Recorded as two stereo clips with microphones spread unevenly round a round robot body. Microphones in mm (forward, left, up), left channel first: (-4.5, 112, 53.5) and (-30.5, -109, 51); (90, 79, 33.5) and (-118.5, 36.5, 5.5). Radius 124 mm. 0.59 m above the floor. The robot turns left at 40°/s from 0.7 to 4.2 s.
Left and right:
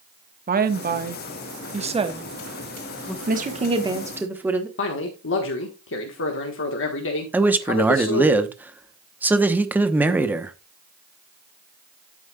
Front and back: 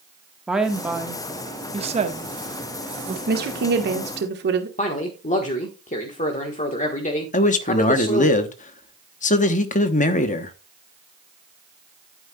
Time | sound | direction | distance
0.5 | a woman speaking | 95° right | 1.3 m
3.3 | a woman speaking | 140° right | 1.4 m
4.8 | a man speaking | 65° left | 1.5 m
7.3 | a man speaking | 25° right | 1.0 m